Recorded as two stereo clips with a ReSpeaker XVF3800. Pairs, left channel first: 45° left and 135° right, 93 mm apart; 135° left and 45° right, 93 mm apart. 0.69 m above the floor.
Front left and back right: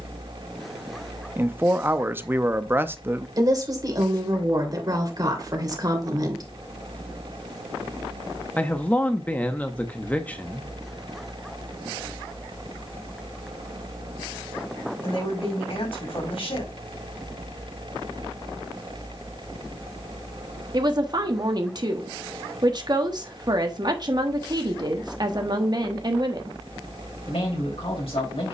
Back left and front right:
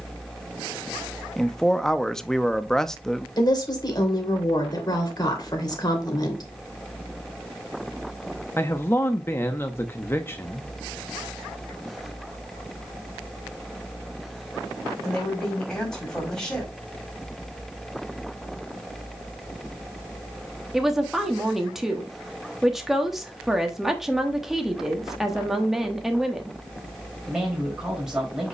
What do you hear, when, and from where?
1.4 s a man speaking: 145° right, 0.6 m
3.4 s a woman speaking: straight behind, 2.5 m
8.6 s a man speaking: 100° left, 0.7 m
15.0 s a woman speaking: 50° left, 5 m
20.7 s a woman speaking: 130° right, 1.1 m
27.3 s a man speaking: 40° left, 4.5 m